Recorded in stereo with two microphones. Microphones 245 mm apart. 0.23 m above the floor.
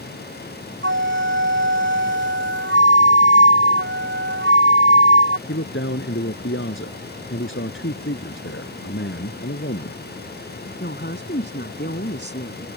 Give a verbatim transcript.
He looked down into a piazza, and he saw two figures there, a man and a woman. Your husband's not the only slave.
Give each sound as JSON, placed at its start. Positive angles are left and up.
{"t": 0.8, "sound": "a flute", "side_deg": -55}
{"t": 5.5, "sound": "a man speaking", "side_deg": 60}
{"t": 10.8, "sound": "a woman speaking", "side_deg": 50}